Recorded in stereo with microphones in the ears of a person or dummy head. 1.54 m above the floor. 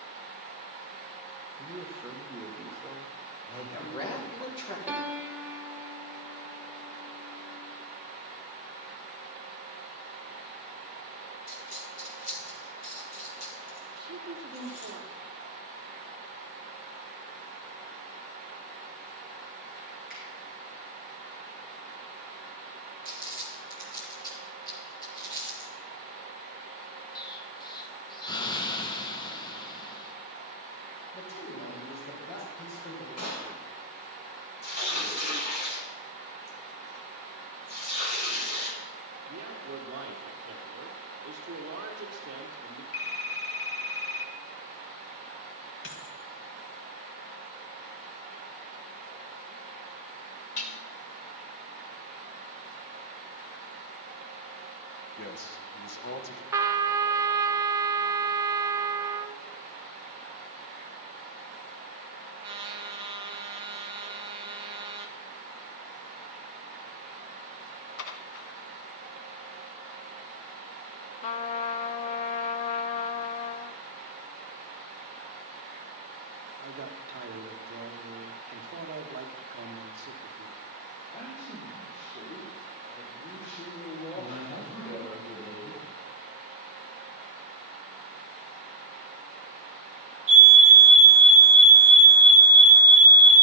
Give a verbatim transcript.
Like a rat in a trap. The Teddy Lane is the best place for babies. The outward life of Kenilworth is to a large extent in the Yes, he's haunted. I got tired of drawing you and thought I'd like to come and sit with you. Anthony, silly, have you seen a lot of Derek lately?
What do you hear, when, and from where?
1.6 s a man speaking: 15° right (ahead or behind), 1.0 m
3.4 s a man speaking: 25° left (ahead or behind), 3.5 m
4.9 s a piano: 10° right (ahead or behind), 1.2 m
11.5 s a dropped coin: 45° left (ahead or behind), 3 m
14.0 s a woman speaking: 50° right (ahead or behind), 1.5 m
20.1 s a finger snap: 45° left (ahead or behind), 8 m
23.1 s crumpling: 20° left (ahead or behind), 2.5 m
27.1 s an explosion: 25° left (ahead or behind), 0.8 m
31.1 s a man speaking: 50° left (ahead or behind), 5 m
33.2 s a gunshot: 40° left (ahead or behind), 8 m
34.6 s tearing paper: 55° left (ahead or behind), 3 m
39.3 s a man speaking: 55° right (ahead or behind), 1.4 m
42.9 s a phone ringing: 70° left (ahead or behind), 1.3 m
45.8 s a dropped coin: 60° left (ahead or behind), 2 m
50.6 s dishes clattering: 40° left (ahead or behind), 1.1 m
55.2 s a man speaking: 55° left (ahead or behind), 1.5 m
56.5 s a trumpet: 20° right (ahead or behind), 0.6 m
62.4 s a trumpet: 25° right (ahead or behind), 0.9 m
68.0 s dishes clattering: 60° left (ahead or behind), 1.1 m
71.2 s a trumpet: 35° left (ahead or behind), 0.6 m
76.6 s a man speaking: 45° right (ahead or behind), 1.3 m
81.1 s a man speaking: 35° left (ahead or behind), 3.5 m
84.2 s a man speaking: 35° left (ahead or behind), 8.5 m
90.3 s a fire alarm: 55° right (ahead or behind), 1.6 m